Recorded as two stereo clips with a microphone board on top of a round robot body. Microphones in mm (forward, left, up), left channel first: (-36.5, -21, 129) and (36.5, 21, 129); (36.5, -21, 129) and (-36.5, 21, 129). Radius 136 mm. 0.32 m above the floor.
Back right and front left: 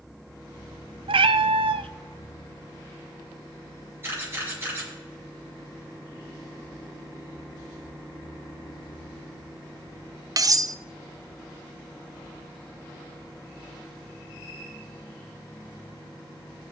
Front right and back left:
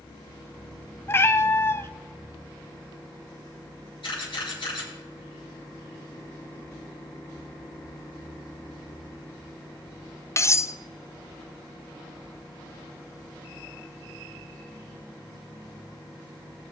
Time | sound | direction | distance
1.1 | a cat meowing | 30° left | 0.5 m
4.0 | a camera shutter | 25° right | 5 m
10.4 | cutlery clinking | 10° left | 0.6 m